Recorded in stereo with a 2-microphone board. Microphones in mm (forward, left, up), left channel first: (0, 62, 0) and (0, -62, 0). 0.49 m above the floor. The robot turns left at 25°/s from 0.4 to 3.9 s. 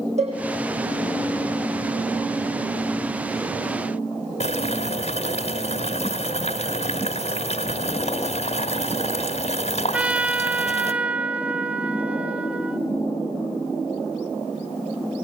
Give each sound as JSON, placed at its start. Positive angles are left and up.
{"t": 0.2, "sound": "a cowbell", "side_deg": -60, "distance_m": 5.5}
{"t": 4.4, "sound": "boiling", "side_deg": 60, "distance_m": 2.5}
{"t": 9.9, "sound": "a trumpet", "side_deg": -10, "distance_m": 0.8}